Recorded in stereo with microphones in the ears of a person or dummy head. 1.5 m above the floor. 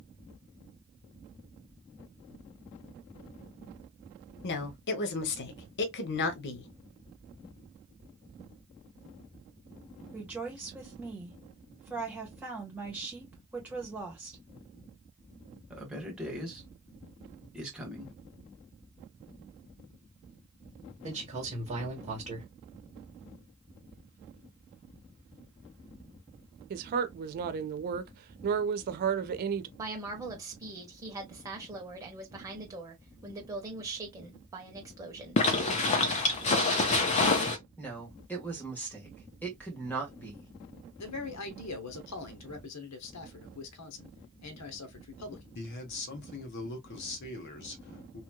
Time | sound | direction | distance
4.4 | a woman speaking | 60° left (ahead or behind) | 0.8 m
10.1 | a woman speaking | 5° right (ahead or behind) | 1.8 m
15.7 | a man speaking | centre (ahead or behind) | 1.4 m
21.0 | a man speaking | 35° right (ahead or behind) | 1.5 m
26.7 | a woman speaking | 55° right (ahead or behind) | 0.7 m
29.8 | a woman speaking | 20° right (ahead or behind) | 1.3 m
35.4 | a zipper | 35° left (ahead or behind) | 0.6 m
37.8 | a woman speaking | 10° left (ahead or behind) | 1.6 m
41.0 | a man speaking | 85° left | 0.8 m
45.5 | a man speaking | 55° left (ahead or behind) | 0.9 m